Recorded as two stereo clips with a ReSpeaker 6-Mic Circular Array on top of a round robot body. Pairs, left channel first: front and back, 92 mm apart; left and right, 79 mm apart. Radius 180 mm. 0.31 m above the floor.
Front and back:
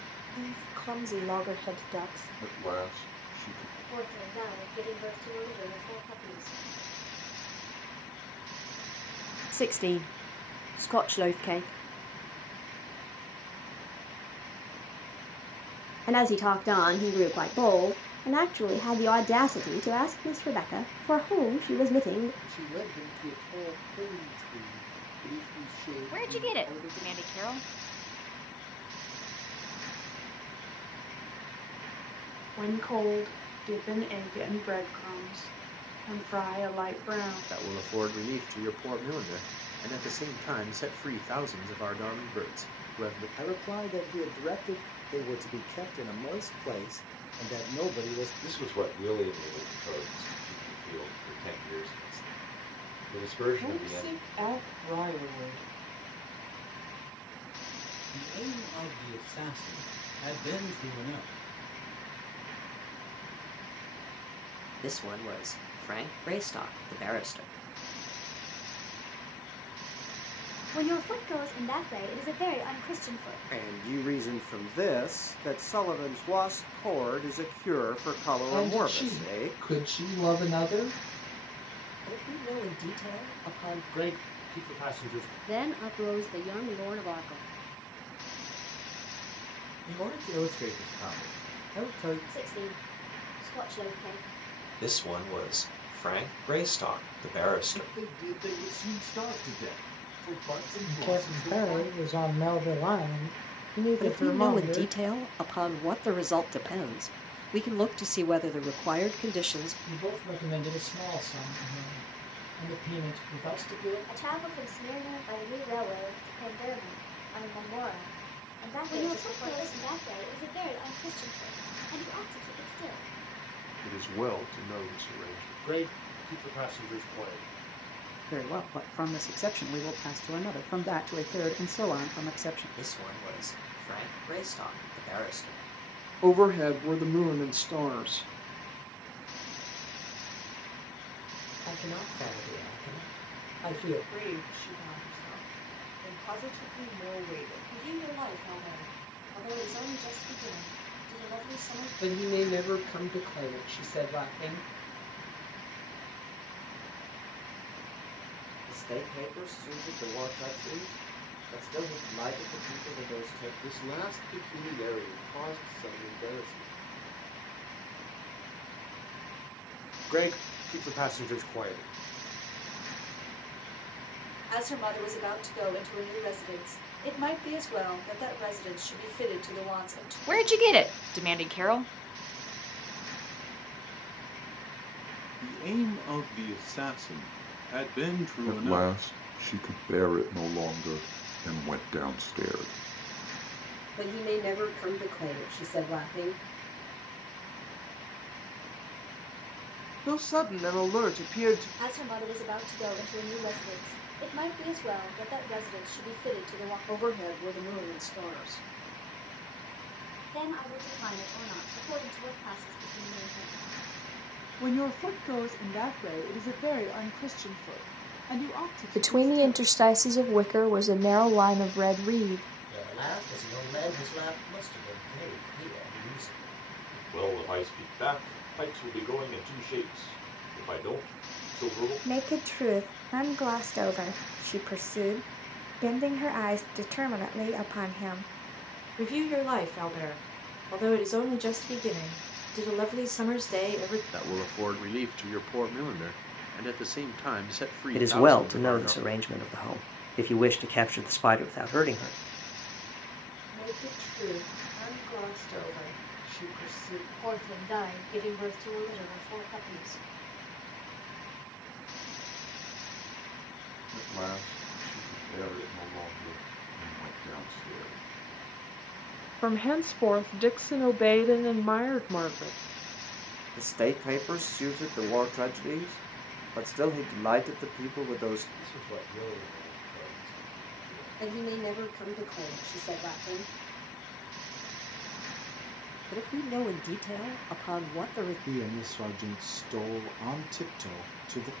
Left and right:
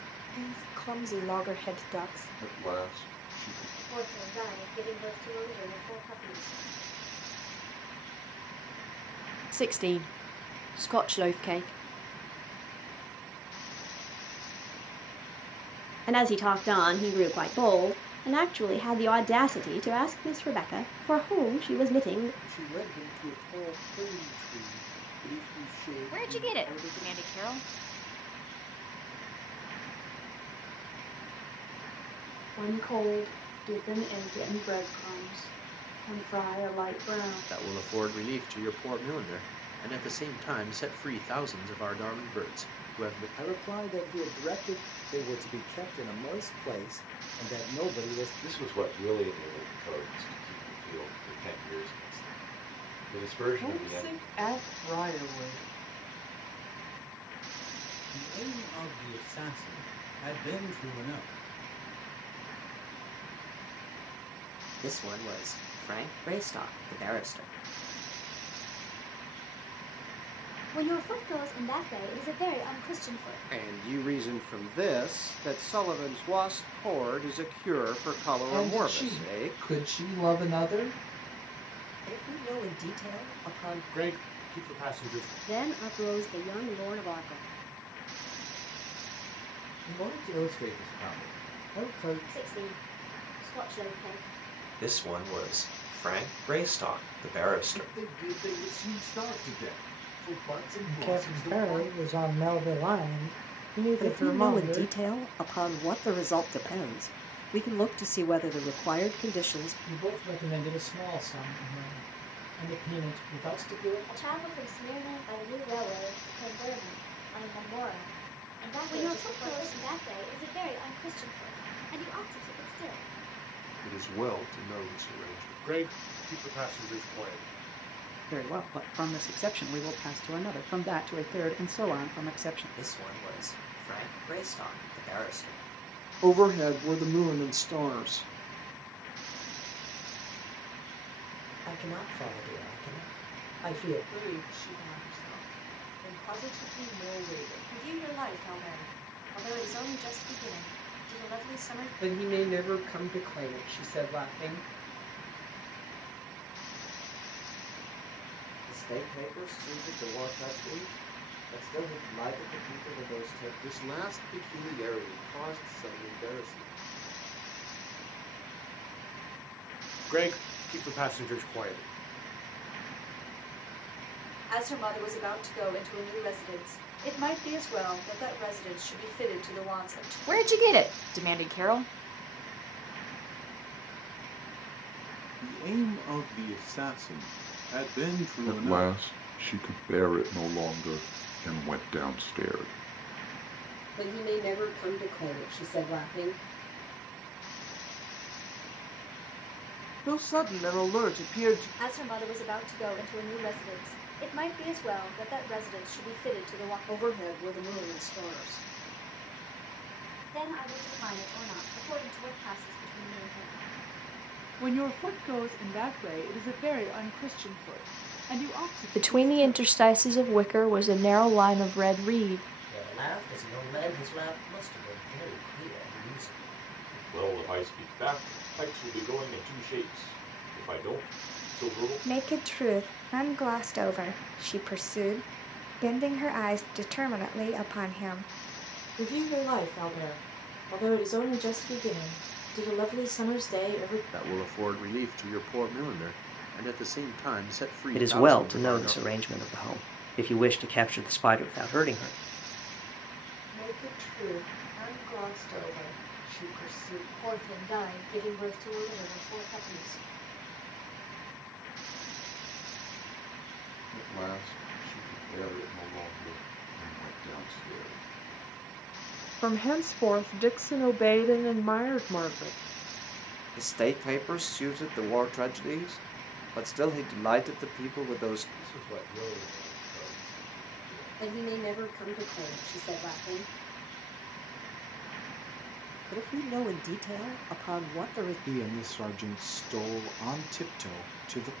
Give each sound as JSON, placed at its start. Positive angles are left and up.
{"t": 0.3, "sound": "a woman speaking", "azimuth_deg": 100, "distance_m": 2.5}
{"t": 2.4, "sound": "a man speaking", "azimuth_deg": 50, "distance_m": 3.5}
{"t": 3.8, "sound": "a woman speaking", "azimuth_deg": 20, "distance_m": 4.0}
{"t": 9.5, "sound": "a woman speaking", "azimuth_deg": -35, "distance_m": 0.9}
{"t": 16.1, "sound": "a woman speaking", "azimuth_deg": 15, "distance_m": 1.2}
{"t": 22.4, "sound": "a man speaking", "azimuth_deg": 135, "distance_m": 1.9}
{"t": 26.1, "sound": "a woman speaking", "azimuth_deg": 45, "distance_m": 0.9}
{"t": 32.6, "sound": "a woman speaking", "azimuth_deg": 100, "distance_m": 2.5}
{"t": 37.5, "sound": "a man speaking", "azimuth_deg": 170, "distance_m": 1.6}
{"t": 43.4, "sound": "a man speaking", "azimuth_deg": 50, "distance_m": 1.5}
{"t": 48.4, "sound": "a man speaking", "azimuth_deg": 20, "distance_m": 4.5}
{"t": 53.6, "sound": "a woman speaking", "azimuth_deg": 160, "distance_m": 2.0}
{"t": 58.1, "sound": "a man speaking", "azimuth_deg": 30, "distance_m": 2.5}
{"t": 64.8, "sound": "a man speaking", "azimuth_deg": -80, "distance_m": 1.3}
{"t": 70.7, "sound": "a woman speaking", "azimuth_deg": 60, "distance_m": 1.8}
{"t": 73.5, "sound": "a man speaking", "azimuth_deg": -30, "distance_m": 1.0}
{"t": 78.5, "sound": "a woman speaking", "azimuth_deg": -5, "distance_m": 2.5}
{"t": 82.1, "sound": "a man speaking", "azimuth_deg": -10, "distance_m": 3.0}
{"t": 83.9, "sound": "a man speaking", "azimuth_deg": -5, "distance_m": 4.0}
{"t": 85.5, "sound": "a woman speaking", "azimuth_deg": 120, "distance_m": 1.2}
{"t": 89.9, "sound": "a man speaking", "azimuth_deg": 90, "distance_m": 2.0}
{"t": 92.3, "sound": "a woman speaking", "azimuth_deg": -25, "distance_m": 2.0}
{"t": 94.8, "sound": "a man speaking", "azimuth_deg": -25, "distance_m": 2.5}
{"t": 97.7, "sound": "a man speaking", "azimuth_deg": 30, "distance_m": 3.5}
{"t": 100.9, "sound": "a man speaking", "azimuth_deg": -45, "distance_m": 1.6}
{"t": 104.0, "sound": "a man speaking", "azimuth_deg": 105, "distance_m": 1.1}
{"t": 109.9, "sound": "a man speaking", "azimuth_deg": 20, "distance_m": 3.5}
{"t": 114.1, "sound": "a woman speaking", "azimuth_deg": 55, "distance_m": 3.0}
{"t": 118.9, "sound": "a woman speaking", "azimuth_deg": -15, "distance_m": 2.0}
{"t": 123.8, "sound": "a man speaking", "azimuth_deg": 60, "distance_m": 1.9}
{"t": 125.6, "sound": "a man speaking", "azimuth_deg": -20, "distance_m": 2.5}
{"t": 128.3, "sound": "a man speaking", "azimuth_deg": -30, "distance_m": 1.3}
{"t": 132.8, "sound": "a man speaking", "azimuth_deg": 40, "distance_m": 3.0}
{"t": 136.2, "sound": "a woman speaking", "azimuth_deg": -110, "distance_m": 1.4}
{"t": 141.7, "sound": "a man speaking", "azimuth_deg": 5, "distance_m": 2.5}
{"t": 144.1, "sound": "a woman speaking", "azimuth_deg": 70, "distance_m": 3.0}
{"t": 147.7, "sound": "a woman speaking", "azimuth_deg": 175, "distance_m": 2.5}
{"t": 152.0, "sound": "a woman speaking", "azimuth_deg": -20, "distance_m": 3.0}
{"t": 158.7, "sound": "a man speaking", "azimuth_deg": 95, "distance_m": 2.0}
{"t": 163.6, "sound": "a man speaking", "azimuth_deg": -5, "distance_m": 2.0}
{"t": 170.1, "sound": "a man speaking", "azimuth_deg": 35, "distance_m": 1.5}
{"t": 174.5, "sound": "a woman speaking", "azimuth_deg": 15, "distance_m": 4.5}
{"t": 180.3, "sound": "a woman speaking", "azimuth_deg": -105, "distance_m": 1.1}
{"t": 185.4, "sound": "a man speaking", "azimuth_deg": -90, "distance_m": 1.3}
{"t": 188.5, "sound": "a man speaking", "azimuth_deg": -145, "distance_m": 1.3}
{"t": 194.0, "sound": "a woman speaking", "azimuth_deg": 70, "distance_m": 2.5}
{"t": 200.1, "sound": "a woman speaking", "azimuth_deg": 55, "distance_m": 1.2}
{"t": 201.8, "sound": "a woman speaking", "azimuth_deg": 165, "distance_m": 2.5}
{"t": 206.9, "sound": "a woman speaking", "azimuth_deg": 40, "distance_m": 2.5}
{"t": 210.3, "sound": "a woman speaking", "azimuth_deg": -10, "distance_m": 3.5}
{"t": 214.6, "sound": "a woman speaking", "azimuth_deg": -25, "distance_m": 1.0}
{"t": 218.9, "sound": "a woman speaking", "azimuth_deg": -155, "distance_m": 1.0}
{"t": 222.7, "sound": "a man speaking", "azimuth_deg": 25, "distance_m": 4.0}
{"t": 227.1, "sound": "a man speaking", "azimuth_deg": -40, "distance_m": 3.0}
{"t": 232.1, "sound": "a woman speaking", "azimuth_deg": -160, "distance_m": 1.3}
{"t": 239.0, "sound": "a woman speaking", "azimuth_deg": 80, "distance_m": 1.8}
{"t": 244.1, "sound": "a man speaking", "azimuth_deg": -105, "distance_m": 1.3}
{"t": 247.9, "sound": "a man speaking", "azimuth_deg": 40, "distance_m": 1.2}
{"t": 253.5, "sound": "a woman speaking", "azimuth_deg": 15, "distance_m": 5.0}
{"t": 257.1, "sound": "a woman speaking", "azimuth_deg": 80, "distance_m": 4.0}
{"t": 263.9, "sound": "a man speaking", "azimuth_deg": 70, "distance_m": 3.5}
{"t": 269.4, "sound": "a woman speaking", "azimuth_deg": 60, "distance_m": 0.9}
{"t": 273.6, "sound": "a man speaking", "azimuth_deg": -170, "distance_m": 1.4}
{"t": 278.6, "sound": "a man speaking", "azimuth_deg": 15, "distance_m": 3.0}
{"t": 281.2, "sound": "a woman speaking", "azimuth_deg": 45, "distance_m": 2.5}
{"t": 286.1, "sound": "a man speaking", "azimuth_deg": -55, "distance_m": 1.2}
{"t": 288.5, "sound": "a man speaking", "azimuth_deg": -175, "distance_m": 1.2}